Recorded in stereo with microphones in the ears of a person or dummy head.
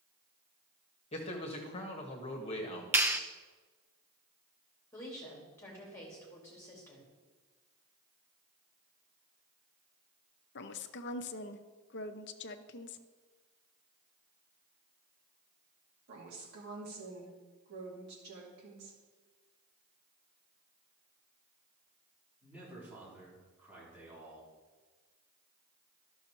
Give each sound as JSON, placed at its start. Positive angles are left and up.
{"t": 1.1, "sound": "a man speaking", "side_deg": 35, "distance_m": 1.6}
{"t": 2.9, "sound": "a clap", "side_deg": -10, "distance_m": 0.5}
{"t": 4.9, "sound": "a woman speaking", "side_deg": 15, "distance_m": 2.5}
{"t": 10.6, "sound": "a woman speaking", "side_deg": 50, "distance_m": 0.6}
{"t": 16.1, "sound": "a woman speaking", "side_deg": -55, "distance_m": 2.5}
{"t": 22.4, "sound": "a man speaking", "side_deg": -10, "distance_m": 4.0}